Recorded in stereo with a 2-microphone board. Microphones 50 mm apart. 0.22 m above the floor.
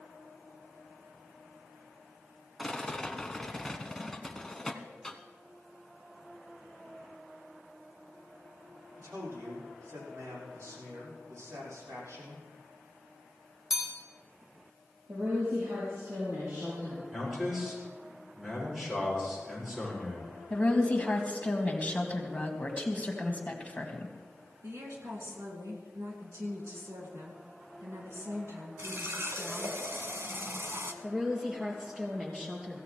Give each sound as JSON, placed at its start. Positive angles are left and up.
{"t": 2.6, "sound": "a rattle", "side_deg": 10, "distance_m": 1.1}
{"t": 9.0, "sound": "a man speaking", "side_deg": -80, "distance_m": 7.5}
{"t": 13.7, "sound": "a bell", "side_deg": -10, "distance_m": 2.5}
{"t": 15.1, "sound": "a woman speaking", "side_deg": -35, "distance_m": 6.0}
{"t": 17.1, "sound": "a man speaking", "side_deg": -5, "distance_m": 6.0}
{"t": 20.5, "sound": "a woman speaking", "side_deg": 30, "distance_m": 1.7}
{"t": 24.6, "sound": "a woman speaking", "side_deg": -60, "distance_m": 3.0}
{"t": 28.8, "sound": "a running tap", "side_deg": -55, "distance_m": 1.1}
{"t": 31.0, "sound": "a woman speaking", "side_deg": -15, "distance_m": 3.5}